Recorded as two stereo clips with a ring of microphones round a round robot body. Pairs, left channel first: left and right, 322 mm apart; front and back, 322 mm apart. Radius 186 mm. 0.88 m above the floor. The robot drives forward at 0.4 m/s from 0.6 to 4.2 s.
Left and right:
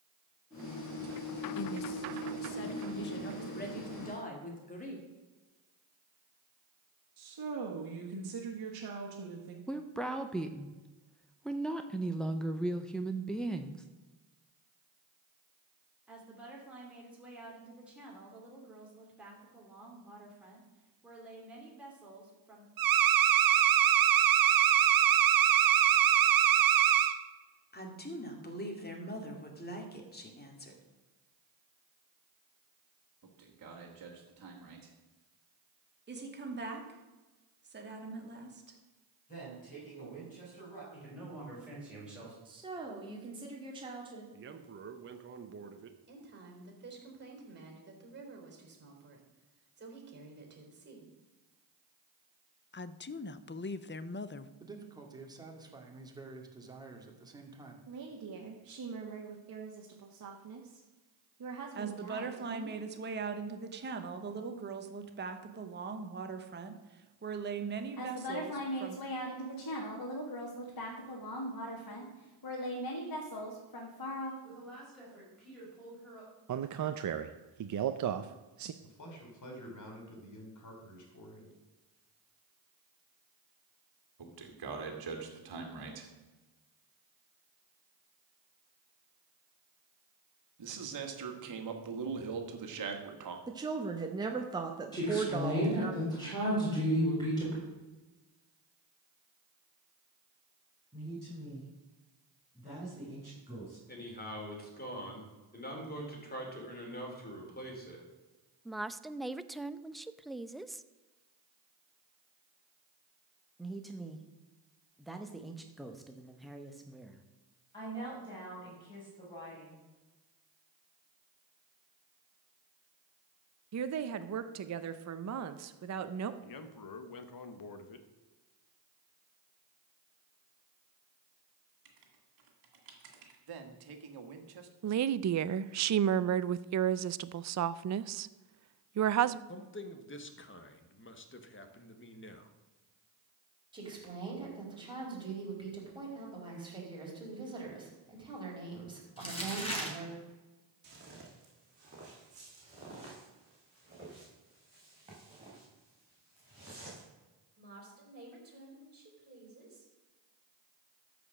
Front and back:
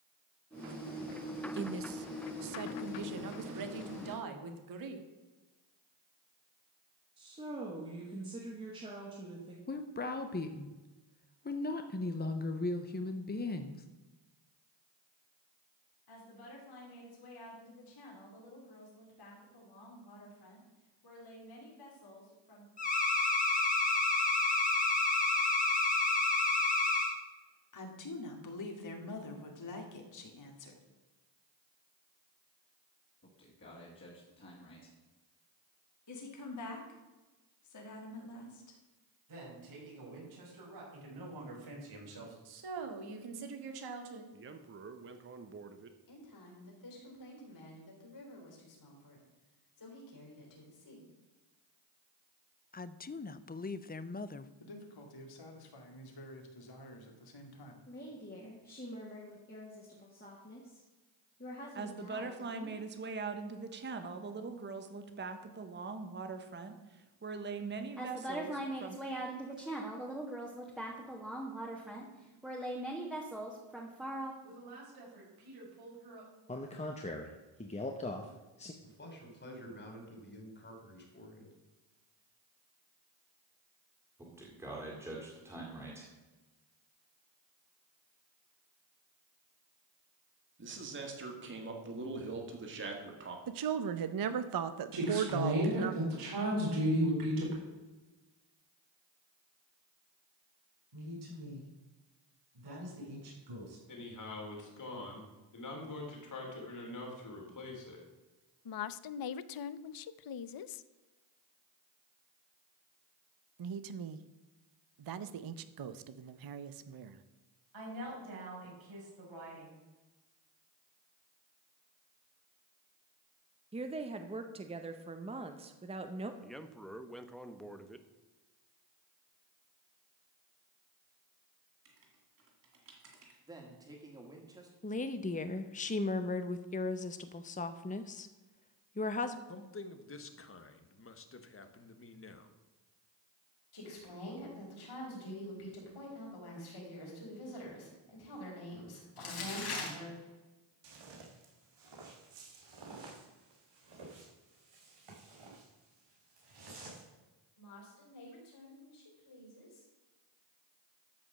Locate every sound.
1.6 s a woman speaking: 125° left, 0.7 m; by 5.0 s 160° left, 1.5 m
7.2 s a woman speaking: 105° right, 1.6 m
9.7 s a woman speaking: 5° left, 0.8 m
16.1 s a woman speaking: 5° right, 3 m
22.8 s an alarm: 70° right, 0.9 m
27.7 s a woman speaking: 30° left, 2 m
33.2 s a man speaking: 55° right, 2 m
36.1 s a woman speaking: 35° right, 2.5 m
39.3 s a man speaking: 160° left, 5.5 m
40.9 s a man speaking: 175° right, 4 m
42.5 s a woman speaking: 165° right, 1.9 m
44.3 s a man speaking: 135° right, 0.8 m
46.1 s a woman speaking: 35° right, 4 m
52.7 s a woman speaking: 50° left, 0.7 m
54.6 s a man speaking: 10° right, 2 m
57.9 s a woman speaking: 60° right, 1.7 m
61.8 s a woman speaking: 135° right, 1.1 m
68.0 s a woman speaking: 95° left, 2.0 m
74.4 s a woman speaking: straight behind, 5.5 m
76.5 s a man speaking: 70° right, 0.7 m
78.8 s a man speaking: 60° left, 3 m
84.2 s a man speaking: 95° right, 1.8 m
90.6 s a man speaking: 125° right, 1.7 m
93.5 s a woman speaking: 165° right, 0.7 m
94.9 s a woman speaking: 170° left, 4 m
100.9 s a man speaking: 175° right, 7 m
103.9 s a man speaking: 30° left, 3.5 m
108.7 s a woman speaking: straight ahead, 0.6 m
113.6 s a man speaking: straight behind, 0.7 m
117.7 s a woman speaking: 165° left, 7 m
123.7 s a woman speaking: 110° right, 0.7 m
126.4 s a man speaking: 90° left, 1.1 m
131.8 s writing: 125° right, 1.9 m
133.5 s a man speaking: 100° right, 1.6 m
134.8 s a woman speaking: 65° right, 0.6 m
139.5 s a man speaking: 40° left, 1.3 m
143.7 s a woman speaking: 15° right, 4.5 m
149.2 s crumpling: 15° left, 3.5 m
150.8 s footsteps: 155° right, 2.5 m; by 157.0 s 170° right, 6 m
157.6 s a woman speaking: 30° right, 4.5 m